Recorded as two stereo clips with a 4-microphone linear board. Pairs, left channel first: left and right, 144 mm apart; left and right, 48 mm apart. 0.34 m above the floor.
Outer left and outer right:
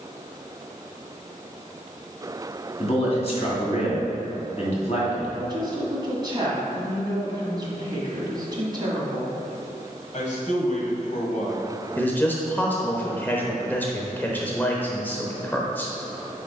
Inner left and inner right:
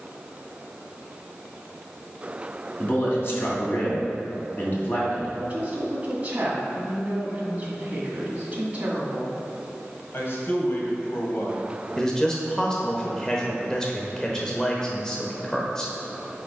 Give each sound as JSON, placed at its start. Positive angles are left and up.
{"t": 2.8, "sound": "a man speaking", "side_deg": 45, "distance_m": 2.5}
{"t": 5.4, "sound": "a woman speaking", "side_deg": -30, "distance_m": 2.0}
{"t": 10.1, "sound": "a man speaking", "side_deg": 55, "distance_m": 1.9}
{"t": 12.0, "sound": "a man speaking", "side_deg": 15, "distance_m": 0.9}